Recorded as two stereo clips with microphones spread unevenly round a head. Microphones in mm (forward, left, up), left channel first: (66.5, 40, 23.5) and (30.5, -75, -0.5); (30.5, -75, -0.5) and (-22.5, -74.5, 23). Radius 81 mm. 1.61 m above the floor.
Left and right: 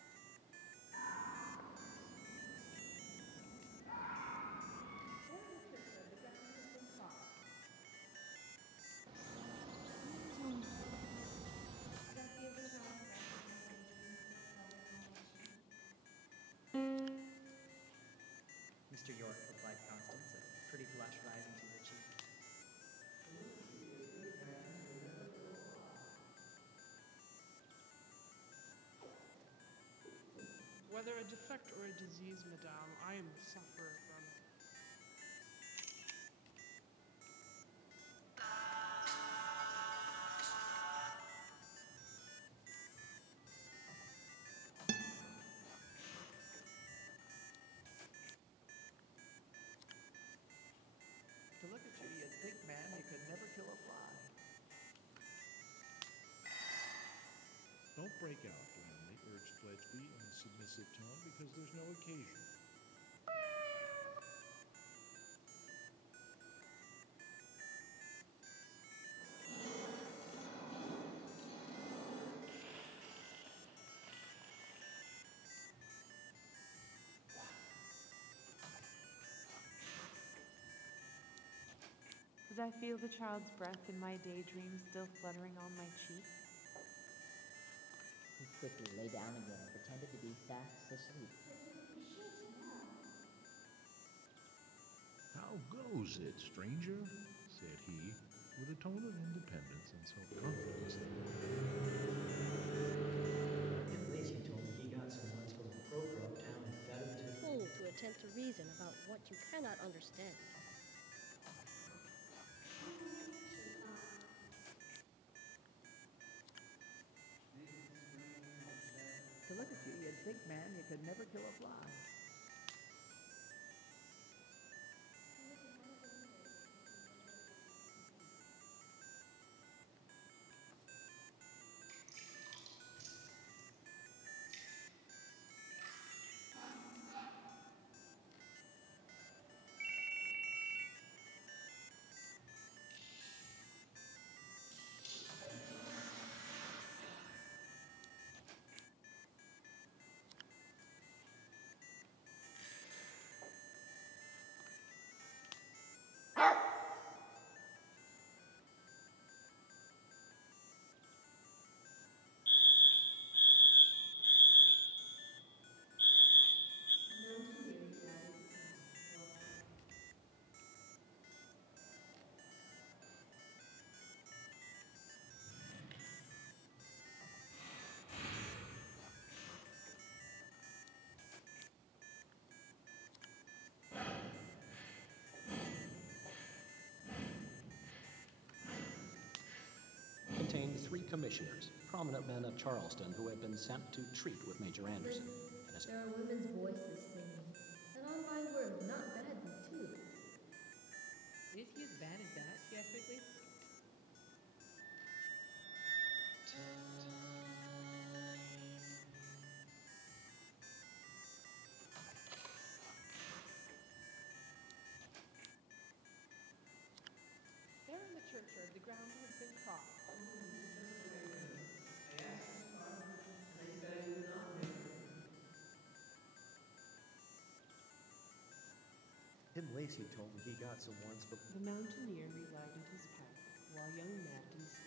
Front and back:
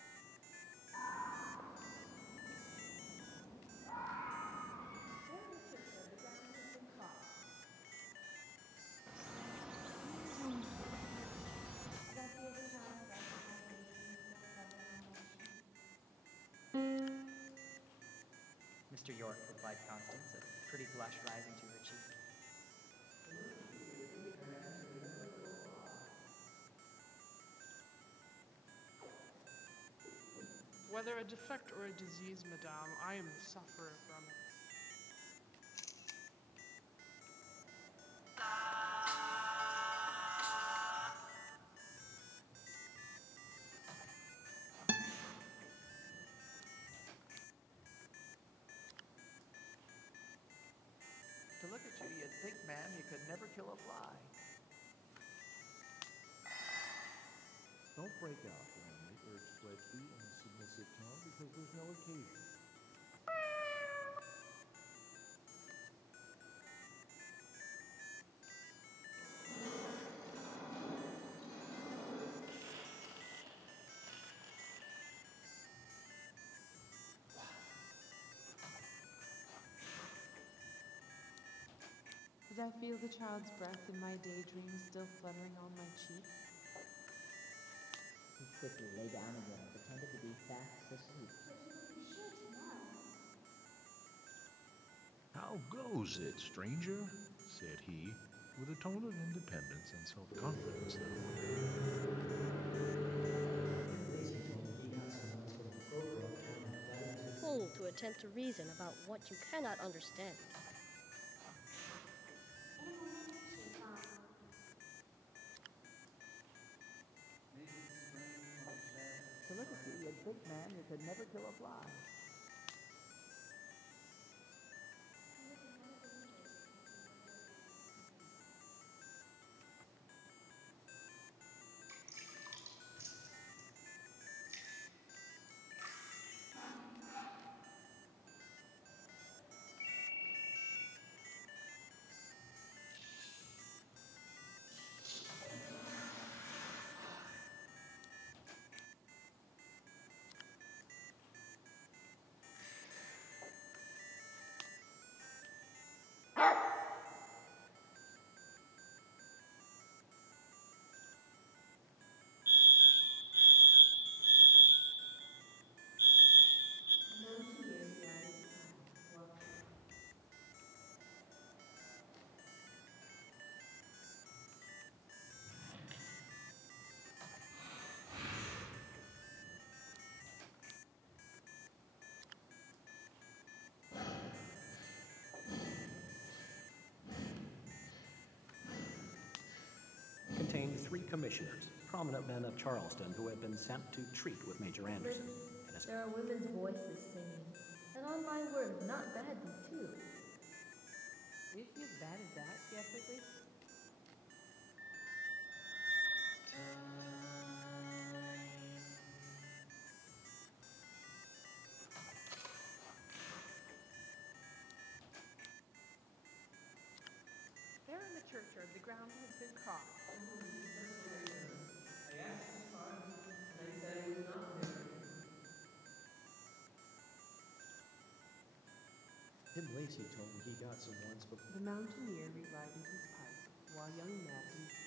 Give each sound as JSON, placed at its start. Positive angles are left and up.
{"t": 0.9, "sound": "a scream", "azimuth_deg": 75, "distance_m": 2.0}
{"t": 5.3, "sound": "a woman speaking", "azimuth_deg": 130, "distance_m": 1.9}
{"t": 9.1, "sound": "a bird", "azimuth_deg": -160, "distance_m": 1.1}
{"t": 12.1, "sound": "a woman speaking", "azimuth_deg": 95, "distance_m": 3.5}
{"t": 16.7, "sound": "a piano", "azimuth_deg": 155, "distance_m": 0.6}
{"t": 18.9, "sound": "a man speaking", "azimuth_deg": -120, "distance_m": 1.6}
{"t": 23.2, "sound": "a man speaking", "azimuth_deg": 90, "distance_m": 8.5}
{"t": 29.0, "sound": "tape being pulled", "azimuth_deg": 125, "distance_m": 3.0}
{"t": 30.9, "sound": "a woman speaking", "azimuth_deg": -95, "distance_m": 0.8}
{"t": 35.8, "sound": "a camera shutter", "azimuth_deg": -30, "distance_m": 0.5}
{"t": 38.4, "sound": "singing", "azimuth_deg": -130, "distance_m": 1.9}
{"t": 44.9, "sound": "a guitar", "azimuth_deg": -150, "distance_m": 1.1}
{"t": 51.6, "sound": "a man speaking", "azimuth_deg": -85, "distance_m": 1.3}
{"t": 56.5, "sound": "dishes clattering", "azimuth_deg": 105, "distance_m": 5.5}
{"t": 58.0, "sound": "a man speaking", "azimuth_deg": 60, "distance_m": 0.7}
{"t": 63.3, "sound": "a cat meowing", "azimuth_deg": -105, "distance_m": 0.9}
{"t": 69.2, "sound": "crushing", "azimuth_deg": 40, "distance_m": 8.5}
{"t": 72.5, "sound": "crumpling", "azimuth_deg": 170, "distance_m": 3.0}
{"t": 77.3, "sound": "whispering", "azimuth_deg": 175, "distance_m": 2.5}
{"t": 82.5, "sound": "a woman speaking", "azimuth_deg": 0, "distance_m": 0.7}
{"t": 88.4, "sound": "a man speaking", "azimuth_deg": 35, "distance_m": 0.9}
{"t": 91.5, "sound": "a woman speaking", "azimuth_deg": -165, "distance_m": 5.5}
{"t": 95.3, "sound": "a man speaking", "azimuth_deg": -100, "distance_m": 0.7}
{"t": 100.3, "sound": "a microwave", "azimuth_deg": 50, "distance_m": 4.0}
{"t": 103.9, "sound": "a man speaking", "azimuth_deg": -15, "distance_m": 7.0}
{"t": 107.4, "sound": "a woman speaking", "azimuth_deg": -100, "distance_m": 0.5}
{"t": 112.8, "sound": "a woman speaking", "azimuth_deg": -155, "distance_m": 5.0}
{"t": 117.5, "sound": "a man speaking", "azimuth_deg": -135, "distance_m": 3.5}
{"t": 119.5, "sound": "a man speaking", "azimuth_deg": 75, "distance_m": 0.6}
{"t": 125.4, "sound": "a woman speaking", "azimuth_deg": 175, "distance_m": 3.5}
{"t": 131.9, "sound": "dripping", "azimuth_deg": -160, "distance_m": 3.5}
{"t": 136.5, "sound": "sawing", "azimuth_deg": -50, "distance_m": 5.5}
{"t": 139.8, "sound": "a ringtone", "azimuth_deg": -15, "distance_m": 0.8}
{"t": 142.9, "sound": "keys jangling", "azimuth_deg": 120, "distance_m": 7.0}
{"t": 145.3, "sound": "a toilet flushing", "azimuth_deg": -40, "distance_m": 6.0}
{"t": 146.9, "sound": "whispering", "azimuth_deg": -155, "distance_m": 2.0}
{"t": 152.5, "sound": "crushing", "azimuth_deg": 35, "distance_m": 7.0}
{"t": 156.4, "sound": "a dog barking", "azimuth_deg": 105, "distance_m": 1.1}
{"t": 162.5, "sound": "a fire alarm", "azimuth_deg": 150, "distance_m": 1.0}
{"t": 167.1, "sound": "a woman speaking", "azimuth_deg": 90, "distance_m": 10.0}
{"t": 169.3, "sound": "an explosion", "azimuth_deg": -105, "distance_m": 7.0}
{"t": 175.4, "sound": "a drawer", "azimuth_deg": -130, "distance_m": 4.0}
{"t": 177.5, "sound": "breathing", "azimuth_deg": 130, "distance_m": 3.5}
{"t": 183.9, "sound": "breathing", "azimuth_deg": 0, "distance_m": 1.8}
{"t": 190.3, "sound": "a man speaking", "azimuth_deg": -50, "distance_m": 1.2}
{"t": 194.9, "sound": "a woman speaking", "azimuth_deg": -125, "distance_m": 1.9}
{"t": 201.5, "sound": "a man speaking", "azimuth_deg": 85, "distance_m": 1.0}
{"t": 204.8, "sound": "a flute", "azimuth_deg": -105, "distance_m": 0.6}
{"t": 206.5, "sound": "singing", "azimuth_deg": -60, "distance_m": 1.2}
{"t": 212.3, "sound": "cutlery clinking", "azimuth_deg": 170, "distance_m": 1.7}
{"t": 217.9, "sound": "a woman speaking", "azimuth_deg": -170, "distance_m": 0.9}
{"t": 220.1, "sound": "a woman speaking", "azimuth_deg": 100, "distance_m": 7.0}
{"t": 224.6, "sound": "a snare drum", "azimuth_deg": -160, "distance_m": 0.9}
{"t": 229.6, "sound": "a man speaking", "azimuth_deg": 10, "distance_m": 1.2}
{"t": 231.5, "sound": "a woman speaking", "azimuth_deg": 110, "distance_m": 1.2}